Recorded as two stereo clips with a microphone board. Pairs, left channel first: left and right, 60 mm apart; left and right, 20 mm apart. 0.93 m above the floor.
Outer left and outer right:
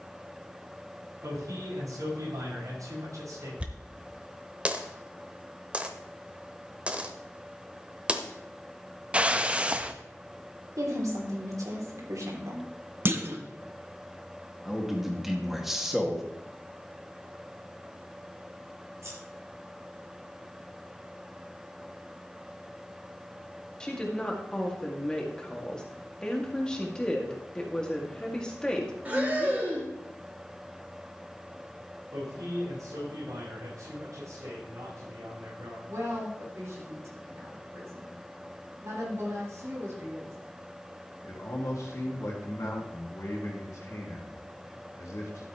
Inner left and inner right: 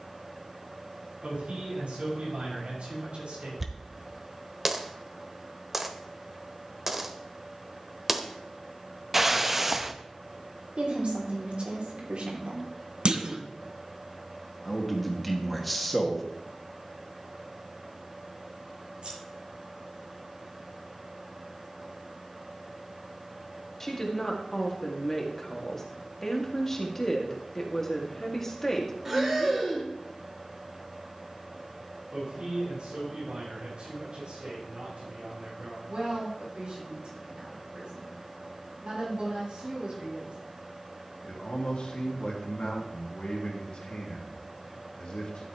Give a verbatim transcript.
Both he and Sophie Viner had too much at stake. Give him something, bitches, Grushenko. I will do the deed myself. She did not often make calls, and when she did, it was in a heavy state. Both he and Sophie Viner had too much at stake not to be on their guard. Well, Fabricio needs to get out of prison. Madame Bonacieux was released. It almost seemed like the mountain waving his hand, as if to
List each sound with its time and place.
1.2 s a man speaking: 75° right (ahead or behind), 6.5 m
3.6 s a dropped coin: 20° right (ahead or behind), 0.8 m
9.1 s a whoosh: 20° right (ahead or behind), 0.5 m
10.8 s a woman speaking: 65° right (ahead or behind), 2.5 m
13.1 s a clunk: 40° right (ahead or behind), 0.8 m
14.7 s a man speaking: 5° right (ahead or behind), 1.8 m
19.0 s scissors: 55° right (ahead or behind), 5.5 m
23.8 s a woman speaking: 15° left (ahead or behind), 1.9 m
29.1 s breathing: 25° right (ahead or behind), 3.5 m
32.1 s a man speaking: 75° right (ahead or behind), 5 m
35.9 s a woman speaking: 55° right (ahead or behind), 6 m
41.2 s a man speaking: 60° left (ahead or behind), 2.5 m